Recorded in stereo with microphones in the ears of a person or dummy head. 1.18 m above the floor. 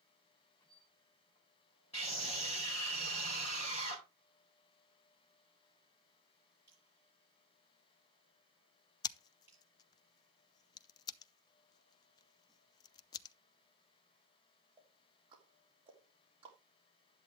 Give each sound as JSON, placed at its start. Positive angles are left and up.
{"t": 0.6, "sound": "a squeak", "side_deg": 25, "distance_m": 2.5}
{"t": 1.9, "sound": "a scream", "side_deg": 35, "distance_m": 5.5}
{"t": 6.7, "sound": "dripping", "side_deg": -10, "distance_m": 6.0}
{"t": 9.0, "sound": "scissors", "side_deg": 20, "distance_m": 0.6}
{"t": 14.8, "sound": "ticking", "side_deg": -20, "distance_m": 3.0}